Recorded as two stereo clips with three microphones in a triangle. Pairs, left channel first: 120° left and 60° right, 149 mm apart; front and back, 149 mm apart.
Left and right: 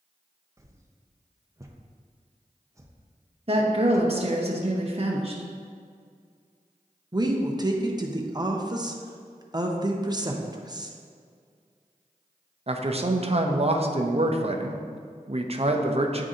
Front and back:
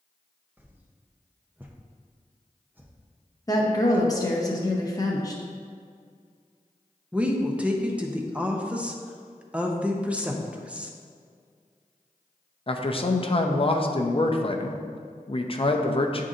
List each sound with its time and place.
0.6 s a whoosh: 115° right, 0.5 m
3.5 s a woman speaking: 55° right, 0.9 m
7.1 s a woman speaking: 105° right, 0.6 m
12.7 s a man speaking: 35° right, 0.5 m